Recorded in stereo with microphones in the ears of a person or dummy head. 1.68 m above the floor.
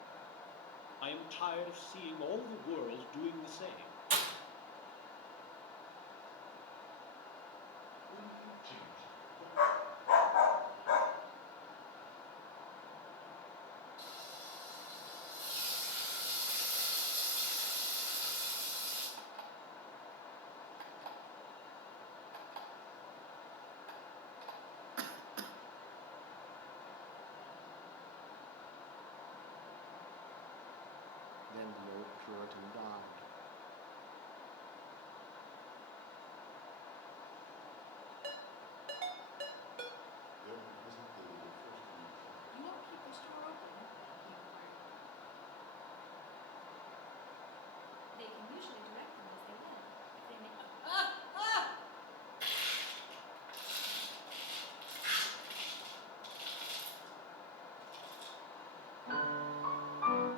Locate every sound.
1.0 s a man speaking: 40° left (ahead or behind), 0.6 m
4.1 s breaking glass: 40° right (ahead or behind), 1.1 m
8.1 s a man speaking: 45° left (ahead or behind), 3.5 m
9.6 s a dog barking: 40° left (ahead or behind), 1.6 m
14.0 s frying: 10° right (ahead or behind), 3.5 m
19.2 s an alarm clock: 45° right (ahead or behind), 2.5 m
25.0 s a cough: 75° right (ahead or behind), 0.5 m
31.5 s a man speaking: 80° right, 0.5 m
38.2 s a ringtone: 45° right (ahead or behind), 0.9 m
40.4 s a man speaking: 60° right (ahead or behind), 2.5 m
42.5 s a woman speaking: 50° left (ahead or behind), 0.8 m
48.1 s a woman speaking: 40° right (ahead or behind), 0.8 m
50.6 s a scream: 25° left (ahead or behind), 1.7 m
52.4 s crushing: 50° right (ahead or behind), 3 m
59.1 s a piano: 50° right (ahead or behind), 2.5 m